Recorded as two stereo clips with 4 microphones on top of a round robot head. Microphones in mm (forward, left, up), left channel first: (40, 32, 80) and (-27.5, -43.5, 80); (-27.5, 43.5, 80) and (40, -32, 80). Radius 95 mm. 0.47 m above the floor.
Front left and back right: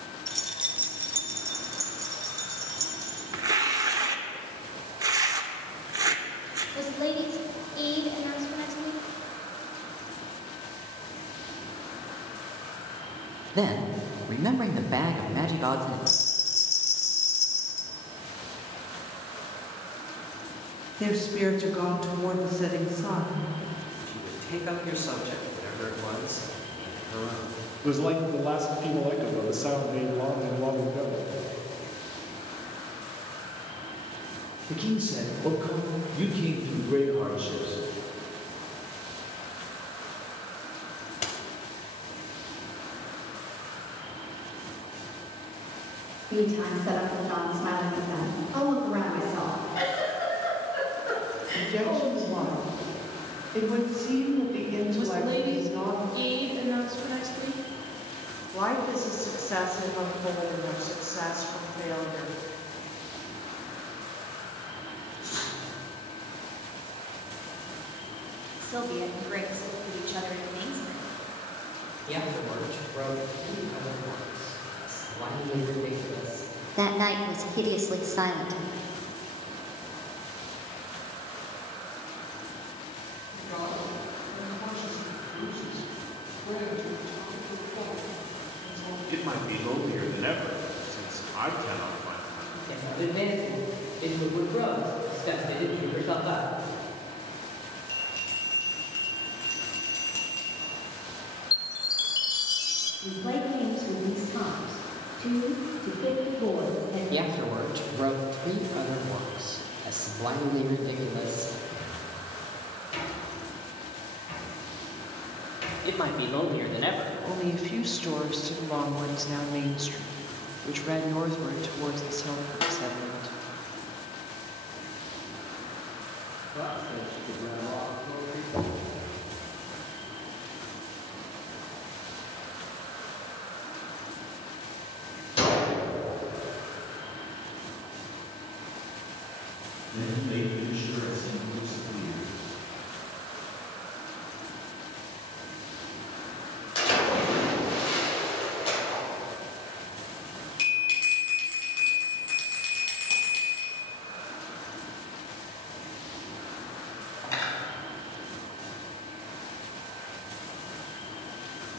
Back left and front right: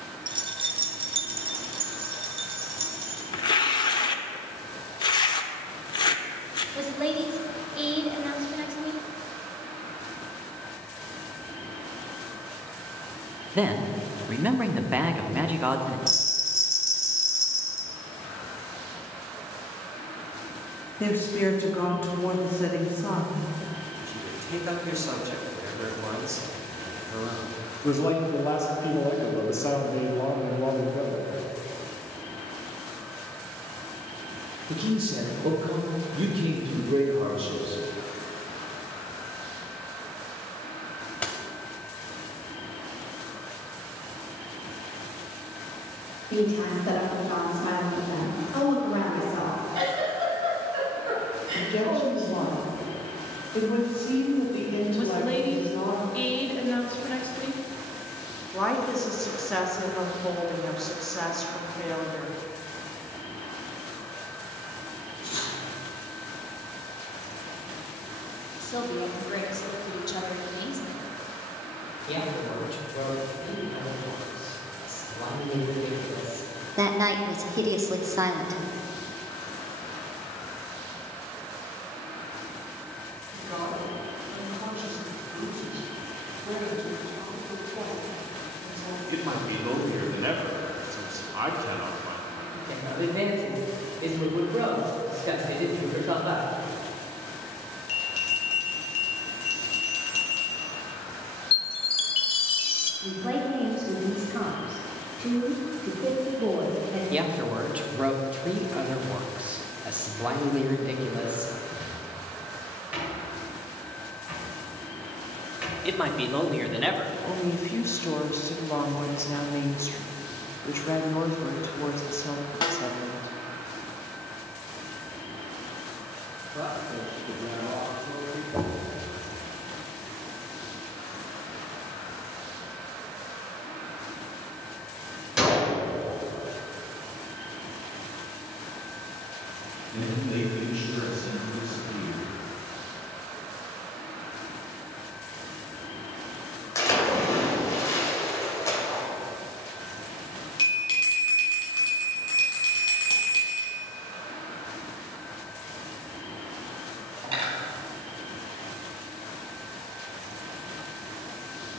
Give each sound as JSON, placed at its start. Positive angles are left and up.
{"t": 0.3, "sound": "keys jangling", "azimuth_deg": -35, "distance_m": 0.5}
{"t": 3.3, "sound": "tearing paper", "azimuth_deg": 175, "distance_m": 0.5}
{"t": 6.8, "sound": "a woman speaking", "azimuth_deg": 25, "distance_m": 1.3}
{"t": 13.6, "sound": "a man speaking", "azimuth_deg": -110, "distance_m": 0.8}
{"t": 16.1, "sound": "a bell", "azimuth_deg": 35, "distance_m": 0.9}
{"t": 21.0, "sound": "a woman speaking", "azimuth_deg": 125, "distance_m": 1.1}
{"t": 24.1, "sound": "a man speaking", "azimuth_deg": -10, "distance_m": 1.5}
{"t": 27.8, "sound": "a man speaking", "azimuth_deg": 145, "distance_m": 1.2}
{"t": 34.7, "sound": "a man speaking", "azimuth_deg": -55, "distance_m": 1.4}
{"t": 41.2, "sound": "a dropped coin", "azimuth_deg": 55, "distance_m": 0.6}
{"t": 46.3, "sound": "a woman speaking", "azimuth_deg": 160, "distance_m": 2.0}
{"t": 49.8, "sound": "a giggle", "azimuth_deg": -5, "distance_m": 2.0}
{"t": 51.5, "sound": "a woman speaking", "azimuth_deg": 140, "distance_m": 2.5}
{"t": 55.0, "sound": "a woman speaking", "azimuth_deg": -160, "distance_m": 1.2}
{"t": 58.5, "sound": "a woman speaking", "azimuth_deg": 50, "distance_m": 1.2}
{"t": 65.2, "sound": "writing", "azimuth_deg": 100, "distance_m": 2.5}
{"t": 68.6, "sound": "a woman speaking", "azimuth_deg": 160, "distance_m": 1.2}
{"t": 72.1, "sound": "a man speaking", "azimuth_deg": 125, "distance_m": 2.5}
{"t": 76.8, "sound": "a woman speaking", "azimuth_deg": -90, "distance_m": 1.0}
{"t": 83.3, "sound": "a woman speaking", "azimuth_deg": 25, "distance_m": 3.0}
{"t": 89.1, "sound": "a man speaking", "azimuth_deg": -90, "distance_m": 1.5}
{"t": 92.5, "sound": "a man speaking", "azimuth_deg": 5, "distance_m": 2.0}
{"t": 97.9, "sound": "a bell", "azimuth_deg": 115, "distance_m": 1.8}
{"t": 101.5, "sound": "a chime", "azimuth_deg": 100, "distance_m": 0.7}
{"t": 103.0, "sound": "a woman speaking", "azimuth_deg": 25, "distance_m": 1.1}
{"t": 107.1, "sound": "a man speaking", "azimuth_deg": -120, "distance_m": 1.0}
{"t": 111.7, "sound": "a cupboard door", "azimuth_deg": 30, "distance_m": 2.0}
{"t": 115.8, "sound": "a man speaking", "azimuth_deg": 40, "distance_m": 1.1}
{"t": 117.2, "sound": "a woman speaking", "azimuth_deg": 135, "distance_m": 0.9}
{"t": 122.6, "sound": "a snare drum", "azimuth_deg": 85, "distance_m": 0.7}
{"t": 126.5, "sound": "a man speaking", "azimuth_deg": 5, "distance_m": 1.3}
{"t": 128.5, "sound": "knocking", "azimuth_deg": -35, "distance_m": 1.0}
{"t": 135.4, "sound": "a gunshot", "azimuth_deg": 35, "distance_m": 3.0}
{"t": 139.9, "sound": "a man speaking", "azimuth_deg": 30, "distance_m": 3.0}
{"t": 146.8, "sound": "a splash", "azimuth_deg": 75, "distance_m": 2.0}
{"t": 150.6, "sound": "a bell", "azimuth_deg": 90, "distance_m": 1.9}
{"t": 157.2, "sound": "cutlery clinking", "azimuth_deg": -10, "distance_m": 2.0}